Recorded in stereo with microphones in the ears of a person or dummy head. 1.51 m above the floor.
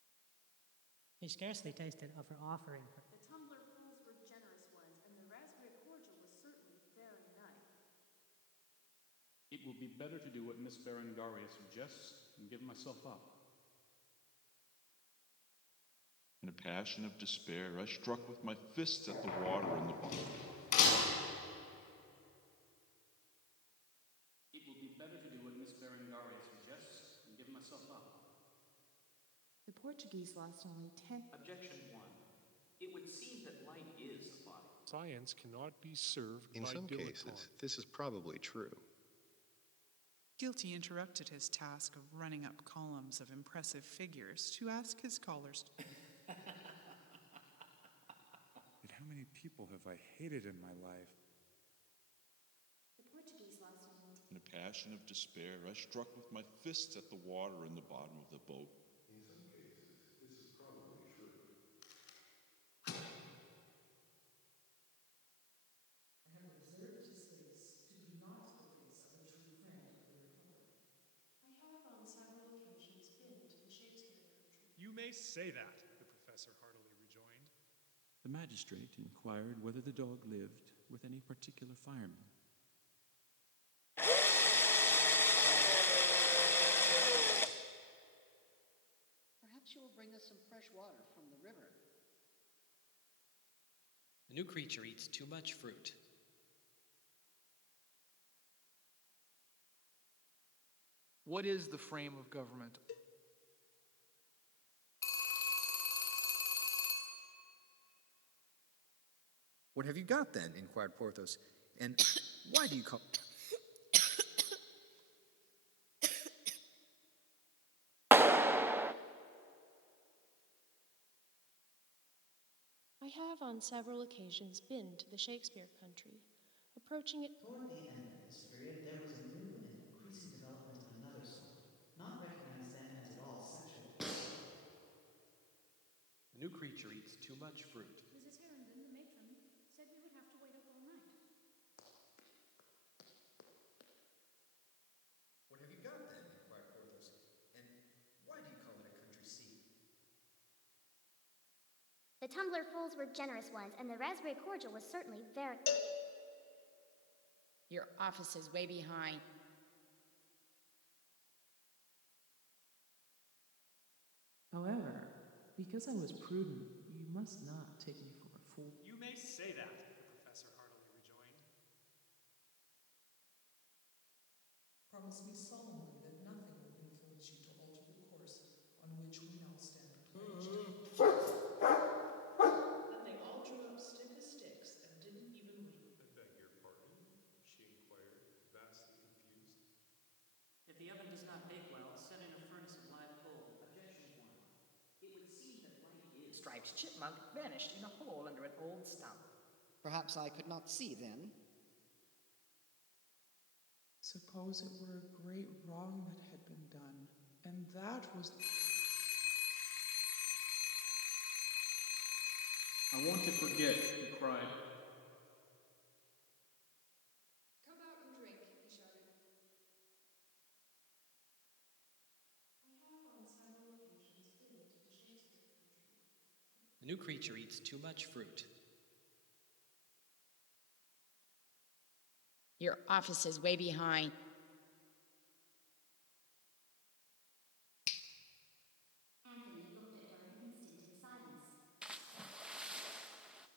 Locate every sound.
1.2 s a man speaking: 30° right (ahead or behind), 0.8 m; by 3.0 s 65° right (ahead or behind), 0.8 m
3.1 s a woman speaking: 60° left (ahead or behind), 3.5 m
9.5 s a man speaking: 30° left (ahead or behind), 1.2 m
16.4 s a man speaking: centre (ahead or behind), 1.1 m
19.1 s knocking: 45° left (ahead or behind), 8.5 m
24.5 s a man speaking: 20° right (ahead or behind), 3.5 m
29.7 s a woman speaking: 65° right (ahead or behind), 0.9 m
31.3 s a man speaking: 10° left (ahead or behind), 4.5 m
34.9 s a man speaking: 50° right (ahead or behind), 0.5 m
36.5 s a man speaking: centre (ahead or behind), 0.6 m
40.4 s a woman speaking: 75° right (ahead or behind), 0.6 m
45.8 s laughter: 40° right (ahead or behind), 3 m
48.8 s a man speaking: 45° right (ahead or behind), 0.7 m
53.0 s a woman speaking: 55° right (ahead or behind), 4 m
54.3 s a man speaking: 45° right (ahead or behind), 1.2 m
59.1 s a man speaking: 60° left (ahead or behind), 6 m
61.8 s a rattle: 60° left (ahead or behind), 6 m
66.2 s a woman speaking: 80° right, 7 m
71.4 s a woman speaking: 70° left (ahead or behind), 9.5 m
74.8 s a man speaking: 60° right (ahead or behind), 1.4 m
78.2 s a man speaking: 70° right (ahead or behind), 0.5 m
84.0 s a drill: 10° left (ahead or behind), 0.9 m
89.4 s a man speaking: centre (ahead or behind), 2.5 m
94.3 s a man speaking: 55° left (ahead or behind), 1.2 m
101.3 s a man speaking: 10° right (ahead or behind), 0.6 m
102.9 s a cowbell: 70° left (ahead or behind), 0.9 m
105.0 s a phone ringing: 20° left (ahead or behind), 3 m
109.8 s a man speaking: 70° right (ahead or behind), 0.5 m
112.0 s a cough: 45° right (ahead or behind), 0.7 m
118.1 s a clap: 10° right (ahead or behind), 0.7 m
123.0 s a woman speaking: 30° right (ahead or behind), 0.7 m
127.4 s a man speaking: 25° left (ahead or behind), 7.5 m
134.0 s a gunshot: centre (ahead or behind), 5 m
136.3 s a man speaking: 15° right (ahead or behind), 1.7 m
138.1 s a woman speaking: 60° right (ahead or behind), 3.5 m
141.8 s running footsteps: 50° left (ahead or behind), 4.5 m; by 143.9 s 55° left (ahead or behind), 3 m
145.5 s a man speaking: 70° left (ahead or behind), 6 m
152.2 s a woman speaking: 5° left (ahead or behind), 1.2 m
155.7 s a cowbell: 75° left (ahead or behind), 2.5 m
157.7 s a woman speaking: 60° right (ahead or behind), 1.2 m
164.5 s a woman speaking: 55° right (ahead or behind), 1.2 m
168.8 s a man speaking: 75° left (ahead or behind), 3 m
174.9 s a woman speaking: 60° left (ahead or behind), 7.5 m
180.2 s a dog barking: 45° left (ahead or behind), 1.9 m
182.9 s a woman speaking: 50° right (ahead or behind), 6 m
186.0 s a man speaking: 85° left, 4.5 m
190.7 s a man speaking: 70° right (ahead or behind), 4 m
193.6 s a man speaking: 50° left (ahead or behind), 4.5 m
196.3 s a man speaking: 10° right (ahead or behind), 3 m
199.8 s a man speaking: 40° right (ahead or behind), 1.2 m
204.0 s a woman speaking: 15° left (ahead or behind), 2.5 m
208.4 s a phone ringing: 80° left, 2.5 m
212.9 s a man speaking: 60° left (ahead or behind), 2.5 m
217.6 s a woman speaking: 50° right (ahead or behind), 6.5 m
222.6 s a woman speaking: 85° right, 8 m
226.8 s a man speaking: 65° right (ahead or behind), 1.5 m
232.6 s a woman speaking: 35° left (ahead or behind), 0.6 m
237.9 s a finger snap: 40° left (ahead or behind), 1.6 m
239.2 s a woman speaking: 85° right, 5 m
241.8 s a splash: 5° right (ahead or behind), 1.2 m